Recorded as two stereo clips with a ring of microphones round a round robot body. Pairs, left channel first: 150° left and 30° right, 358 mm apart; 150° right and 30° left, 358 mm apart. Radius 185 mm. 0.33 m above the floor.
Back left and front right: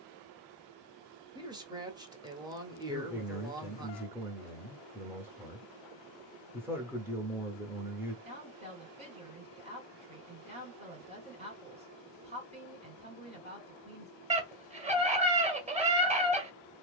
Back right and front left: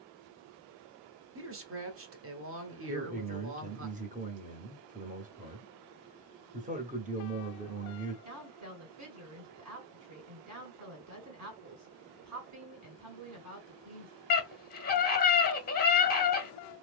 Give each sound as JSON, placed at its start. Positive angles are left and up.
{"t": 1.4, "sound": "a man speaking", "azimuth_deg": 40, "distance_m": 1.0}
{"t": 2.9, "sound": "a man speaking", "azimuth_deg": 40, "distance_m": 1.1}
{"t": 8.2, "sound": "a woman speaking", "azimuth_deg": 35, "distance_m": 2.0}
{"t": 14.3, "sound": "a scream", "azimuth_deg": -95, "distance_m": 1.5}